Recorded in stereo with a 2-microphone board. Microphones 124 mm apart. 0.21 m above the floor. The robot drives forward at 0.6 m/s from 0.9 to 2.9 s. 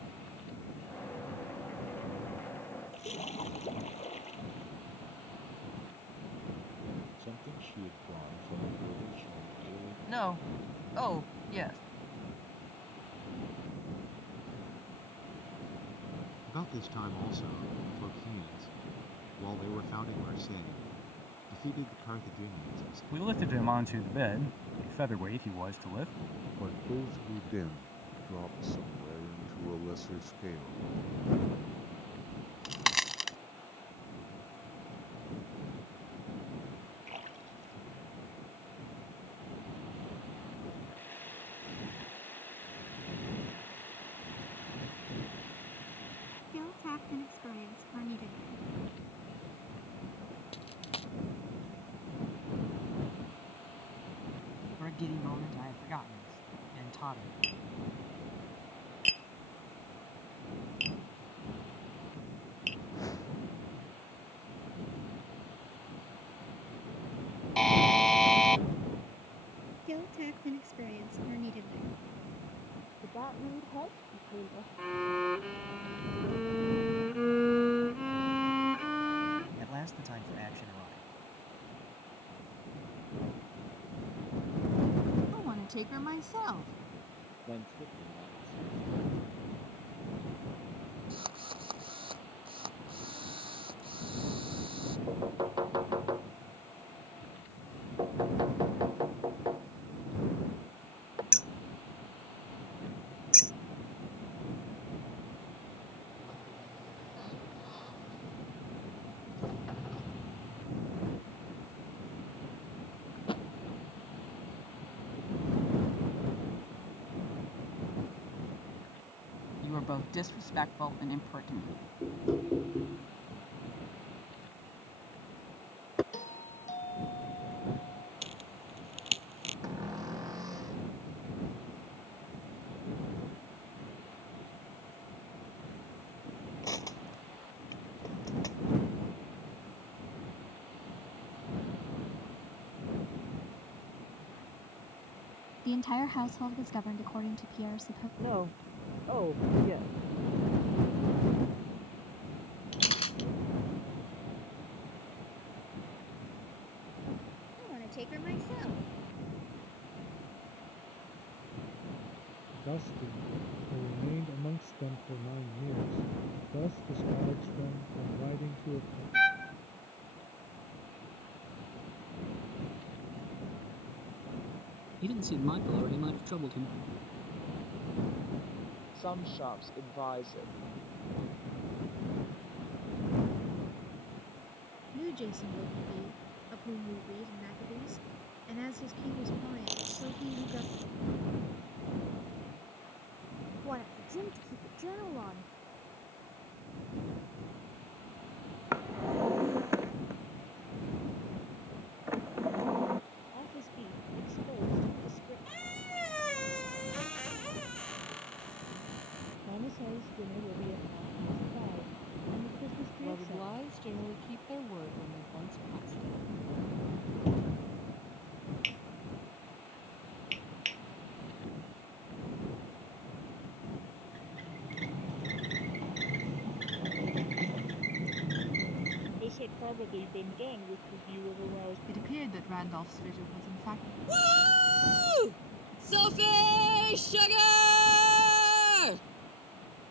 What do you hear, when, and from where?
2.9 s a splash: 65° left (ahead or behind)
7.2 s a man speaking: 80° right
10.1 s a woman speaking: 5° left (ahead or behind)
16.5 s a man speaking: 35° left (ahead or behind)
23.1 s a man speaking: 20° right (ahead or behind)
26.6 s a man speaking: centre (ahead or behind)
32.3 s a crack: 5° right (ahead or behind)
37.1 s a splash: 70° right (ahead or behind)
40.9 s a running tap: 15° left (ahead or behind)
46.5 s a woman speaking: 15° left (ahead or behind)
50.5 s a dropped coin: 50° left (ahead or behind)
54.8 s a man speaking: 5° left (ahead or behind)
57.4 s tapping: 70° right (ahead or behind)
62.9 s a whoosh: 25° left (ahead or behind)
67.6 s a buzzer: 5° left (ahead or behind)
69.9 s a woman speaking: 70° right (ahead or behind)
73.0 s a woman speaking: 30° left (ahead or behind)
74.8 s a violin: 5° right (ahead or behind)
79.6 s a man speaking: 25° right (ahead or behind)
85.3 s a woman speaking: 35° right (ahead or behind)
87.5 s a man speaking: 10° left (ahead or behind)
91.1 s a drill: 45° right (ahead or behind)
95.1 s knocking: 35° right (ahead or behind)
101.3 s hammering: 5° right (ahead or behind)
106.2 s a sliding door: 5° left (ahead or behind)
113.2 s a thud: 45° left (ahead or behind)
119.6 s a woman speaking: 35° left (ahead or behind)
122.0 s knocking: 5° right (ahead or behind)
126.1 s a doorbell: 80° left
128.2 s a crack: 55° right (ahead or behind)
129.6 s a cupboard door: 30° right (ahead or behind)
136.6 s crushing: 30° left (ahead or behind)
145.7 s a woman speaking: 35° left (ahead or behind)
148.2 s a woman speaking: 65° right (ahead or behind)
152.7 s a camera shutter: 55° left (ahead or behind)
157.6 s a woman speaking: centre (ahead or behind)
162.5 s a man speaking: 60° left (ahead or behind)
169.1 s a trumpet: centre (ahead or behind)
175.0 s a man speaking: 50° right (ahead or behind)
178.9 s a woman speaking: 40° left (ahead or behind)
184.9 s a woman speaking: 5° right (ahead or behind)
189.7 s a dropped coin: 60° right (ahead or behind)
193.6 s a woman speaking: 20° right (ahead or behind)
198.7 s a drawer: 20° right (ahead or behind)
203.3 s a woman speaking: 75° left (ahead or behind)
205.5 s a squeak: 5° left (ahead or behind)
209.5 s a woman speaking: 75° right (ahead or behind)
213.0 s a woman speaking: 5° left (ahead or behind)
217.3 s a cupboard door: 65° left (ahead or behind)
218.6 s cutlery clinking: 70° right (ahead or behind)
224.2 s a squeak: 75° right (ahead or behind)
229.2 s a woman speaking: 65° right (ahead or behind)
231.9 s a woman speaking: 5° right (ahead or behind)
234.1 s a shout: 60° right (ahead or behind)